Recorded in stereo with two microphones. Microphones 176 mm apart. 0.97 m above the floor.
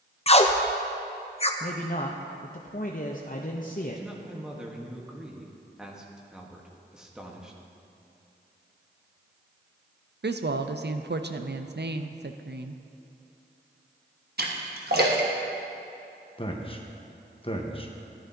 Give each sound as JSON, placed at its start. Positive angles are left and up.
{"t": 0.3, "sound": "tape being pulled", "side_deg": 35, "distance_m": 0.6}
{"t": 1.6, "sound": "a man speaking", "side_deg": 50, "distance_m": 0.6}
{"t": 4.0, "sound": "a man speaking", "side_deg": -5, "distance_m": 1.1}
{"t": 10.2, "sound": "a woman speaking", "side_deg": -65, "distance_m": 0.6}
{"t": 14.4, "sound": "a splash", "side_deg": -60, "distance_m": 1.3}
{"t": 16.4, "sound": "a man speaking", "side_deg": 30, "distance_m": 0.9}